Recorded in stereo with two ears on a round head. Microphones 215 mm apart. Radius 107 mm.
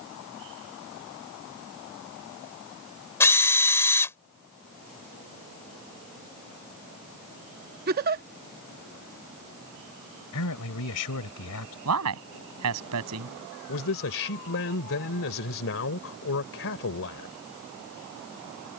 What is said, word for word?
Apparently reassured at the act. Why? Asked Betsy. Was this a sheep land then, as it is now, or a cattle land?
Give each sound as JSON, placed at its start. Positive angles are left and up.
{"t": 3.2, "sound": "a drill", "side_deg": 10}
{"t": 7.9, "sound": "a giggle", "side_deg": -40}
{"t": 10.3, "sound": "a man speaking", "side_deg": 70}
{"t": 11.8, "sound": "a man speaking", "side_deg": -75}
{"t": 13.7, "sound": "a man speaking", "side_deg": 60}